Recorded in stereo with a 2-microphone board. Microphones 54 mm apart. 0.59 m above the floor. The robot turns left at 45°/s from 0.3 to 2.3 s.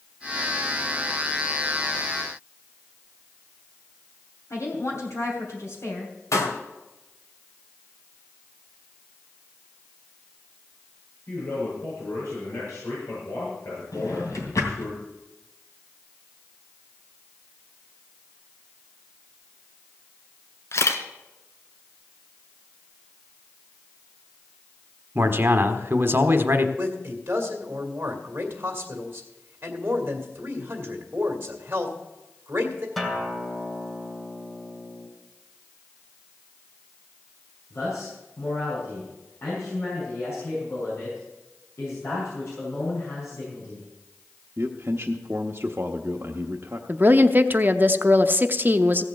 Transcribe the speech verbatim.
I didn't want to drive her to despair. You know the Potter's in the next street but one at the corner. Morgiana, who was always ready with a dozen or more great hospitals and more than three hundred boards of health, great th Thus, morality, and humanity as capable of it, is that which alone has dignity. He had pensioned poor Mister Fothergill, and he retired. The brilliant victory of this girl of sixteen was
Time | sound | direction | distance
4.5 | a woman speaking | 80° left | 2.5 m
6.3 | a pop | 75° left (ahead or behind) | 2.5 m
11.3 | a man speaking | 75° left (ahead or behind) | 7.5 m
13.9 | a drawer | 80° left | 3 m
20.7 | a camera shutter | 65° left (ahead or behind) | 1.4 m
25.1 | a man speaking | 45° right (ahead or behind) | 1.2 m
26.8 | a man speaking | 40° right (ahead or behind) | 2 m
33.0 | a guitar | centre (ahead or behind) | 2.5 m
37.7 | a man speaking | 55° left (ahead or behind) | 5.5 m
44.6 | a man speaking | 50° right (ahead or behind) | 0.8 m
46.9 | a woman speaking | 40° right (ahead or behind) | 0.7 m